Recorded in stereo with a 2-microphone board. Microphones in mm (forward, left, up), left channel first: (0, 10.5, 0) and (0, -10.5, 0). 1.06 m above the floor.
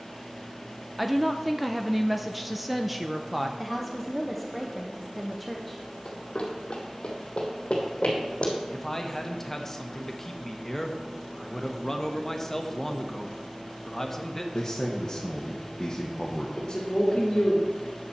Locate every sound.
1.0 s a woman speaking: centre (ahead or behind), 0.5 m
3.6 s a woman speaking: 5° left (ahead or behind), 0.8 m
6.0 s running footsteps: 40° left (ahead or behind), 1.9 m; by 8.5 s 65° left (ahead or behind), 3 m
8.7 s a man speaking: 20° left (ahead or behind), 1.0 m
14.5 s a man speaking: 40° left (ahead or behind), 1.1 m
16.6 s a woman speaking: 40° left (ahead or behind), 3 m